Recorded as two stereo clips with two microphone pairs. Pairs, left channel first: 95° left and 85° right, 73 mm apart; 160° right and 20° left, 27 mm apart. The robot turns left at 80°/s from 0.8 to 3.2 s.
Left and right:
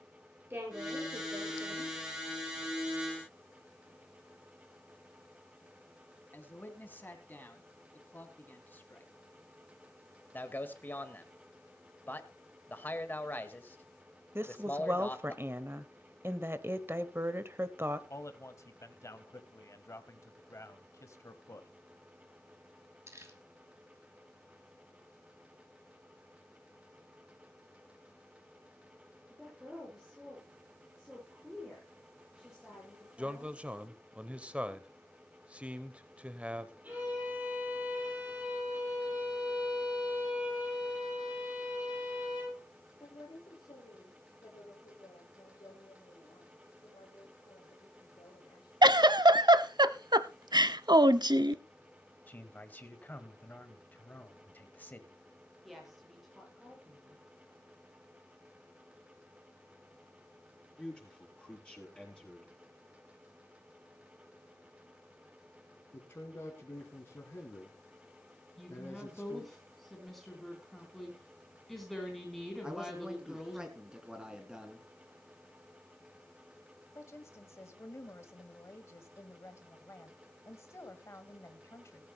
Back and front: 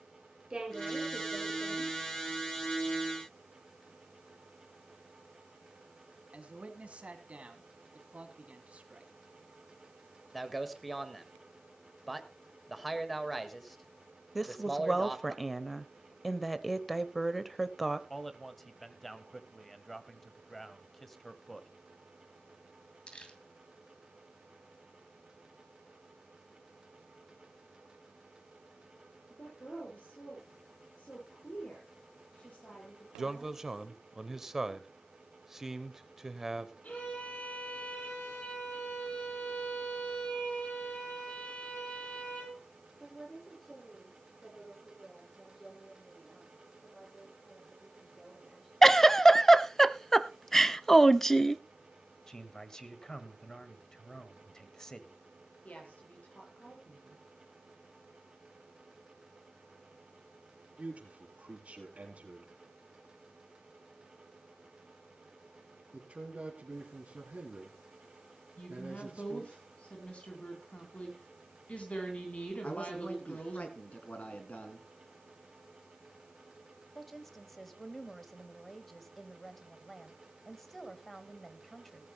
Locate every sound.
0.5 s a woman speaking: 25° right, 7 m; by 1.9 s 115° right, 7 m
6.3 s a man speaking: 30° left, 2.5 m
10.3 s a man speaking: 110° left, 1.5 m
14.3 s a woman speaking: 75° right, 1.1 m
18.1 s a man speaking: 115° left, 1.4 m
23.1 s crumpling: 130° right, 2.5 m
29.3 s a woman speaking: 170° right, 7 m
33.2 s a man speaking: 40° right, 1.0 m
36.8 s a violin: 155° right, 7 m
43.0 s a woman speaking: 120° left, 5.5 m
48.8 s a giggle: 90° right, 0.6 m
52.3 s a man speaking: 145° left, 1.6 m
55.6 s a woman speaking: 175° right, 7 m
60.8 s a man speaking: 5° left, 4.5 m
65.9 s a man speaking: 30° left, 2.5 m
68.6 s a woman speaking: straight behind, 3 m
72.6 s a man speaking: 165° right, 3 m
77.0 s a woman speaking: 120° left, 1.6 m